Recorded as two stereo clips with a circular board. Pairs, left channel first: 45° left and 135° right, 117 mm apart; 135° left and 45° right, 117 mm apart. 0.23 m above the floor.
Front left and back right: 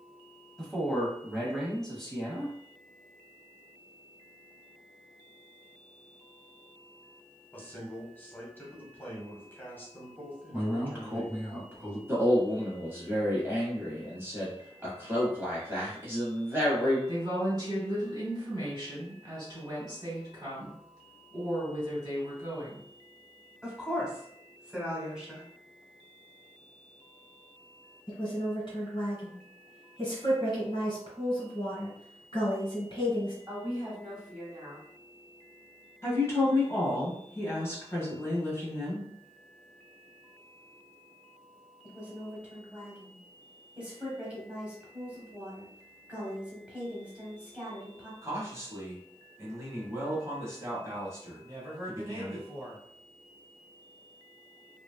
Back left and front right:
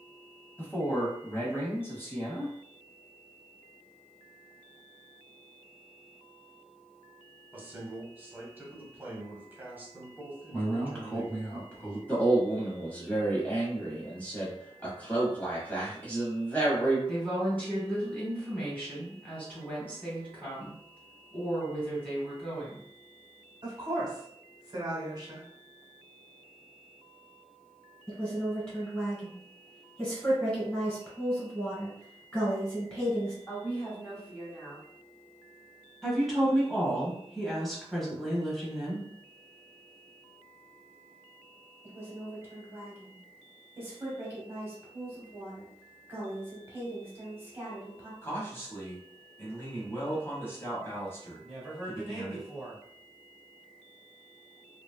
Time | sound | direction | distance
0.6 | a man speaking | 125° left | 1.0 m
7.5 | a man speaking | straight ahead | 1.0 m
10.5 | a man speaking | 165° right | 1.3 m
12.1 | a man speaking | 175° right | 1.1 m
17.1 | a woman speaking | 160° right | 1.8 m
23.6 | a woman speaking | 60° right | 1.2 m
28.1 | a woman speaking | 60° left | 2.0 m
33.5 | a woman speaking | straight behind | 1.5 m
36.0 | a woman speaking | 50° left | 1.2 m
41.8 | a woman speaking | 75° right | 1.2 m
48.2 | a man speaking | 175° right | 1.2 m
51.4 | a man speaking | 130° right | 1.4 m